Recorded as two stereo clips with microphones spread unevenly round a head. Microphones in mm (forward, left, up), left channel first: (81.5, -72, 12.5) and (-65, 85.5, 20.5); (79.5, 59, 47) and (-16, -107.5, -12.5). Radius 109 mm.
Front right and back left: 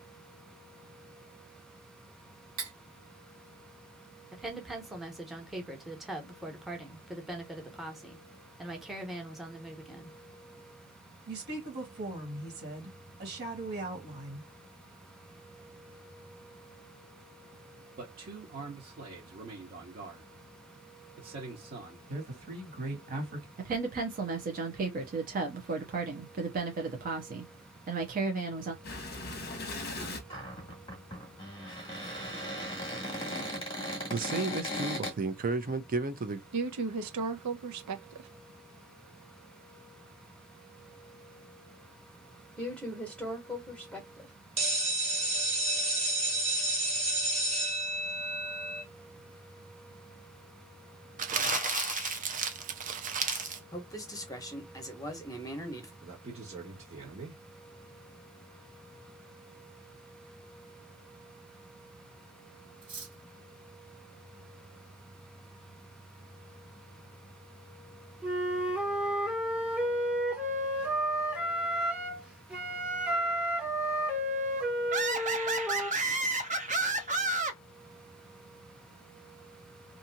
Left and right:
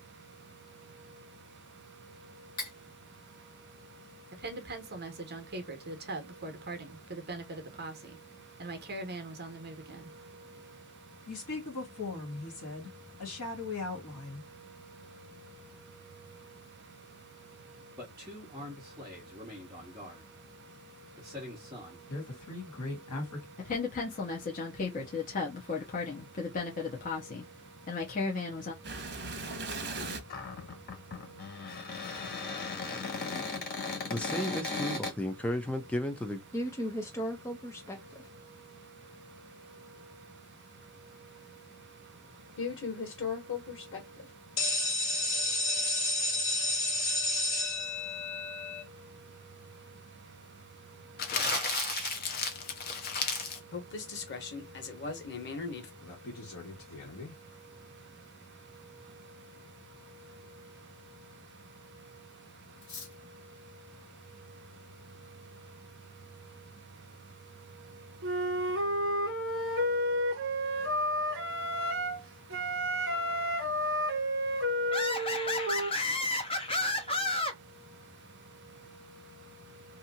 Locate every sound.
2.6 s cutlery clinking: 85° left, 2 m
4.3 s a woman speaking: 135° right, 0.9 m
11.3 s a woman speaking: 90° left, 2 m
18.0 s a man speaking: straight behind, 1.0 m
22.1 s a man speaking: 85° left, 2.0 m
23.6 s a woman speaking: 110° left, 0.8 m
28.8 s breathing: 95° right, 0.8 m
30.3 s a cupboard door: 20° left, 1.3 m
34.1 s a man speaking: 160° left, 0.5 m
36.5 s a woman speaking: 140° left, 0.7 m
42.6 s a woman speaking: 35° left, 1.3 m
44.6 s a bell: 80° left, 1.2 m
51.2 s crumpling: 100° left, 0.7 m
53.7 s a man speaking: 25° left, 1.2 m
56.0 s a man speaking: 75° left, 1.3 m
62.8 s cutlery clinking: 75° left, 1.7 m
68.2 s a flute: 140° right, 0.9 m
74.9 s laughter: 130° left, 0.7 m